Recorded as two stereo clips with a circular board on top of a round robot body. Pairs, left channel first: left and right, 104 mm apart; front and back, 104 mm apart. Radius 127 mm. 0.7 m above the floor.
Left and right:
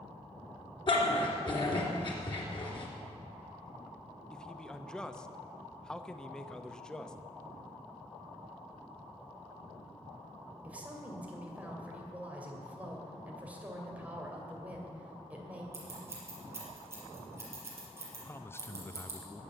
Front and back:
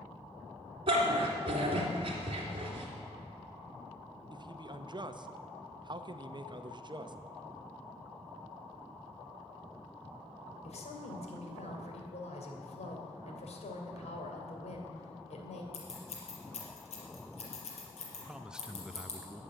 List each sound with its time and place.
0.9 s a dog barking: 135° left, 2.5 m
4.3 s a man speaking: 170° left, 1.0 m
10.6 s a woman speaking: 10° right, 3 m
15.7 s scissors: 25° right, 4 m
18.2 s a man speaking: 110° left, 1.0 m